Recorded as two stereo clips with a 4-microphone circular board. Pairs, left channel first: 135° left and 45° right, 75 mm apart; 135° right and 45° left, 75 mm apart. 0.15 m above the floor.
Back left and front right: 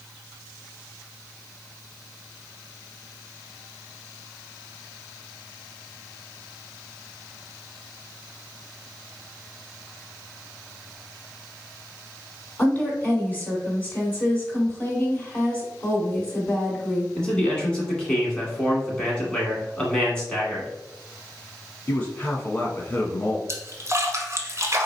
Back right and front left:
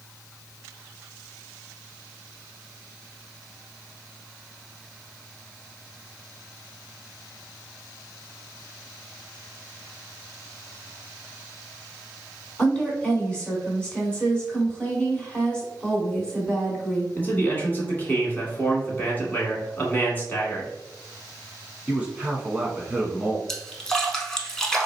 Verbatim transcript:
Under any circumstances, complaining has always a bad grape. Into the entrance of the cave that formed the bandit lair, a man staggered. He was half a lap ahead of them all.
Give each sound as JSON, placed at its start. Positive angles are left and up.
{"t": 12.6, "sound": "a woman speaking", "azimuth_deg": 170, "distance_m": 1.4}
{"t": 17.1, "sound": "a man speaking", "azimuth_deg": -160, "distance_m": 1.3}
{"t": 21.9, "sound": "a man speaking", "azimuth_deg": 95, "distance_m": 1.2}
{"t": 23.5, "sound": "a splash", "azimuth_deg": -55, "distance_m": 0.7}